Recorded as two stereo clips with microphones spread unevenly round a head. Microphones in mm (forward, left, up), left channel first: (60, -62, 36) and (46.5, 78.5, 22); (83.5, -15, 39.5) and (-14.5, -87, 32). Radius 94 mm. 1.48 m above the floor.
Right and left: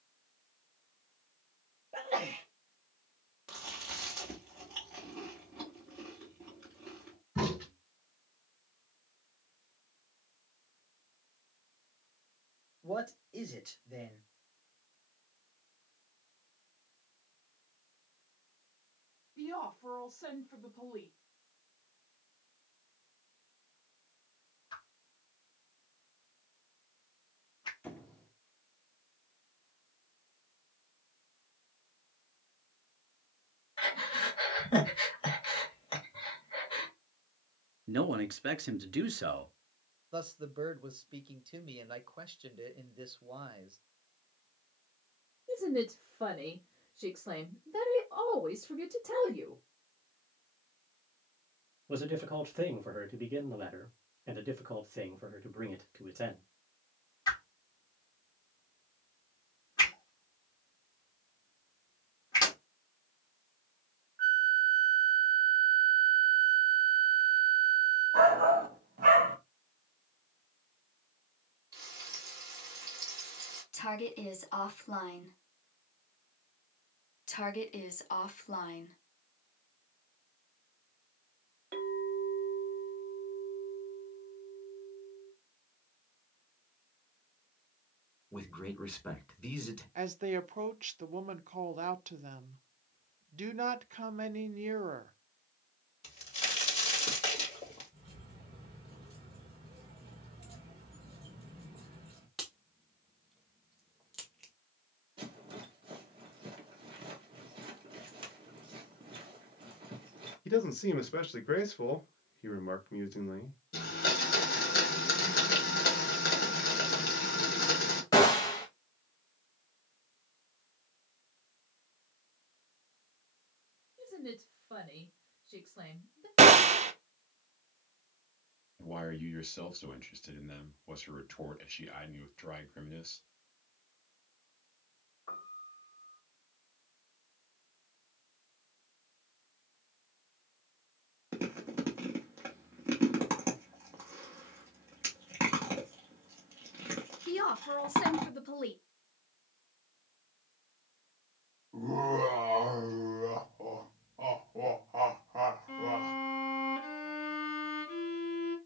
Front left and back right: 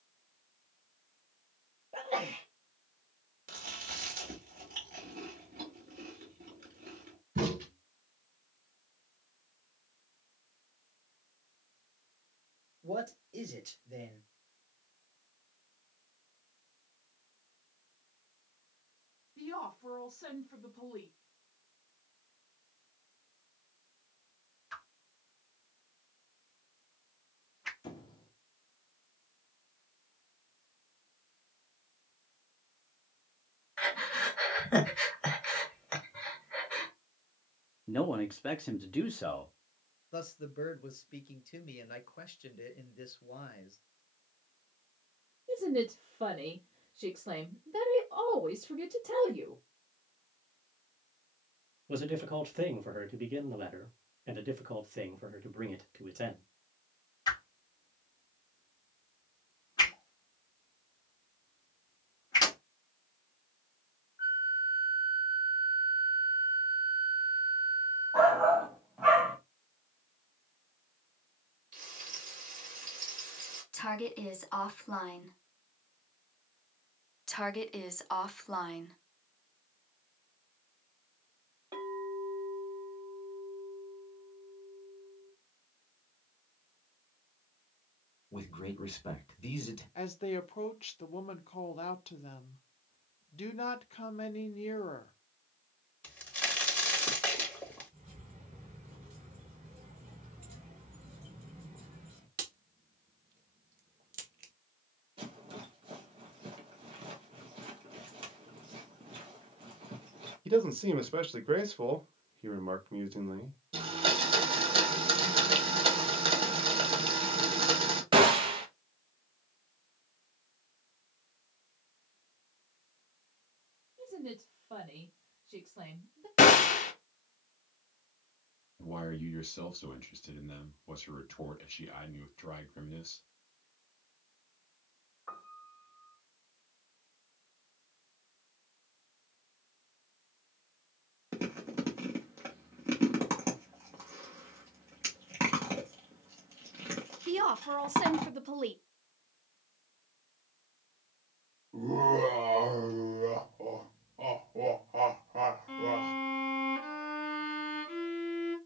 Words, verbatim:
What is it then? Be off or I'll send for the police. No one expects him to do so. Thus the bird was speaking to me, and I questioned it in this wise. Isn't it funny, she exclaimed, that I always forget to tell you? It was a difficult thing for her to begin the letter, and a difficult thing for her to bring it to its end. Target is offline. Target is offline. With great respect, these... As they approached, the woman called out to them, "Do not come any nearer." He doesn't seem especially graceful, he remarked musingly. Isn't it funny, she exclaimed. Why are you yourself so interested in them? Was her retort as she eyed me with dry grimness. Be off or I'll send for the police.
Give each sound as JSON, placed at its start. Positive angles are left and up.
{"t": 1.9, "sound": "a sneeze", "azimuth_deg": 155, "distance_m": 0.8}
{"t": 3.5, "sound": "chewing", "azimuth_deg": -175, "distance_m": 1.8}
{"t": 7.3, "sound": "a crack", "azimuth_deg": -175, "distance_m": 2.5}
{"t": 12.8, "sound": "a man speaking", "azimuth_deg": 180, "distance_m": 1.8}
{"t": 19.4, "sound": "a woman speaking", "azimuth_deg": -15, "distance_m": 2.0}
{"t": 24.7, "sound": "a whoosh", "azimuth_deg": -50, "distance_m": 0.6}
{"t": 27.8, "sound": "a squeak", "azimuth_deg": -10, "distance_m": 1.2}
{"t": 33.8, "sound": "breathing", "azimuth_deg": -45, "distance_m": 2.0}
{"t": 37.9, "sound": "a man speaking", "azimuth_deg": 120, "distance_m": 0.6}
{"t": 40.1, "sound": "a man speaking", "azimuth_deg": 40, "distance_m": 0.8}
{"t": 45.5, "sound": "a woman speaking", "azimuth_deg": 170, "distance_m": 1.6}
{"t": 51.9, "sound": "a man speaking", "azimuth_deg": 175, "distance_m": 1.2}
{"t": 57.3, "sound": "a whoosh", "azimuth_deg": -20, "distance_m": 2.0}
{"t": 64.2, "sound": "a flute", "azimuth_deg": 75, "distance_m": 0.5}
{"t": 68.1, "sound": "a shout", "azimuth_deg": 130, "distance_m": 1.5}
{"t": 71.7, "sound": "frying", "azimuth_deg": 170, "distance_m": 1.6}
{"t": 73.7, "sound": "a woman speaking", "azimuth_deg": -40, "distance_m": 3.0}
{"t": 77.3, "sound": "a woman speaking", "azimuth_deg": -50, "distance_m": 1.2}
{"t": 81.7, "sound": "a clink", "azimuth_deg": 145, "distance_m": 1.8}
{"t": 88.3, "sound": "a man speaking", "azimuth_deg": -5, "distance_m": 2.5}
{"t": 90.0, "sound": "a woman speaking", "azimuth_deg": 75, "distance_m": 0.6}
{"t": 96.0, "sound": "a crack", "azimuth_deg": -40, "distance_m": 2.5}
{"t": 97.9, "sound": "keys jangling", "azimuth_deg": 155, "distance_m": 1.9}
{"t": 102.4, "sound": "a crack", "azimuth_deg": -175, "distance_m": 0.7}
{"t": 105.2, "sound": "a rattle", "azimuth_deg": 160, "distance_m": 1.0}
{"t": 110.5, "sound": "a man speaking", "azimuth_deg": -100, "distance_m": 1.0}
{"t": 113.7, "sound": "a blender", "azimuth_deg": -105, "distance_m": 1.2}
{"t": 118.1, "sound": "a gunshot", "azimuth_deg": -130, "distance_m": 0.7}
{"t": 124.0, "sound": "a woman speaking", "azimuth_deg": 165, "distance_m": 1.9}
{"t": 126.4, "sound": "a gunshot", "azimuth_deg": 60, "distance_m": 0.6}
{"t": 128.8, "sound": "a man speaking", "azimuth_deg": -5, "distance_m": 2.5}
{"t": 135.3, "sound": "a piano", "azimuth_deg": -35, "distance_m": 2.5}
{"t": 141.3, "sound": "chewing", "azimuth_deg": 165, "distance_m": 0.9}
{"t": 147.3, "sound": "a woman speaking", "azimuth_deg": -120, "distance_m": 0.6}
{"t": 151.7, "sound": "laughter", "azimuth_deg": 165, "distance_m": 1.4}
{"t": 155.7, "sound": "a violin", "azimuth_deg": -45, "distance_m": 2.5}